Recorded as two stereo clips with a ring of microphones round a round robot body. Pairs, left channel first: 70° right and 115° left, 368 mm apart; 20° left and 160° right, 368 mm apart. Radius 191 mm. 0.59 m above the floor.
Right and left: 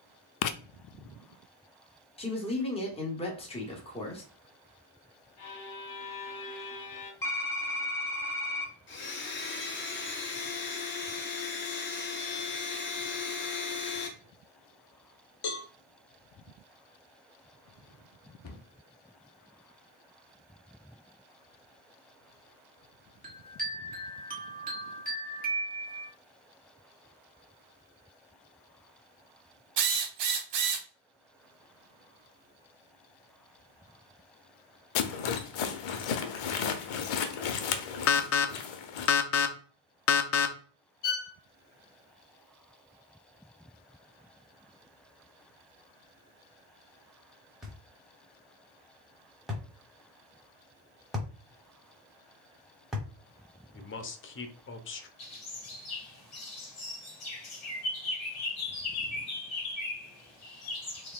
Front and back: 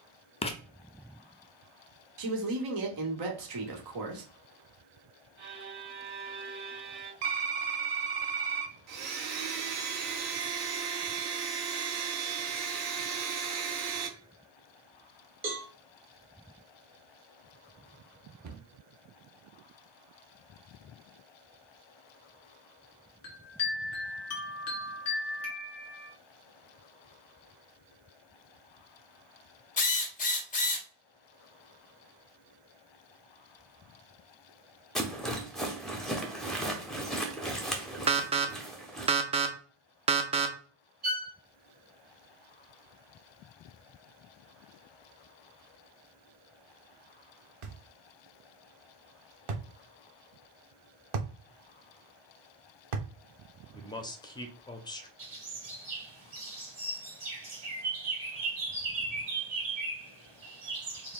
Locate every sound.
0.4 s writing: 50° right, 0.5 m
2.2 s a man speaking: 140° right, 1.4 m
5.4 s a violin: 105° right, 2.5 m
7.2 s typing on a keyboard: 150° right, 0.9 m
8.9 s a blender: 130° right, 1.1 m
15.4 s a cowbell: 100° right, 1.2 m
18.4 s a cupboard door: 115° right, 0.8 m
23.2 s a chime: 55° left, 1.3 m
29.8 s a drill: 95° left, 1.2 m
35.0 s a rattle: 65° right, 0.7 m
38.1 s an alarm: 90° right, 0.5 m
41.0 s a violin: 90° right, 1.9 m
47.6 s a thud: 160° right, 1.1 m
53.7 s a man speaking: 45° right, 0.7 m
55.2 s a bird: 115° right, 3 m